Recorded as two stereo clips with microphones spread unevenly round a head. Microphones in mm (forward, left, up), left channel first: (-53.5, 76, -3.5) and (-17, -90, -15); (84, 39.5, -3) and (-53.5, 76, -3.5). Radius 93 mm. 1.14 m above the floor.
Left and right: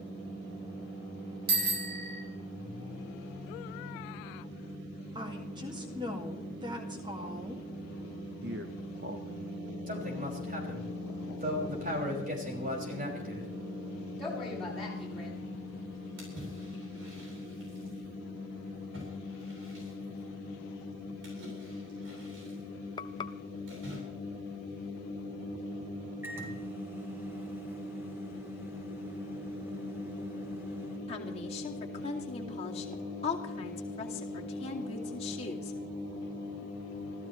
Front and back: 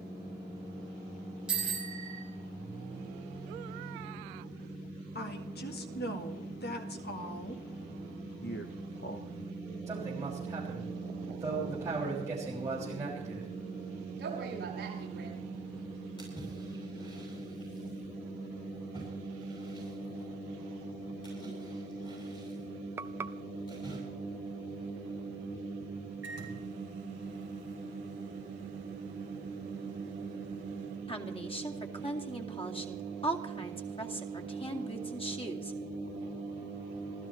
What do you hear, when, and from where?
1.5 s a bicycle bell: 110° right, 3.5 m
5.2 s a woman speaking: 10° right, 2 m
8.4 s a man speaking: 40° right, 1.1 m
9.9 s a man speaking: 120° right, 6 m
14.2 s a woman speaking: 165° right, 8 m
16.2 s a splash: 85° right, 9 m
23.0 s frying: 105° left, 0.7 m
26.2 s a microwave: 155° right, 3.5 m
31.1 s a woman speaking: 40° left, 2.5 m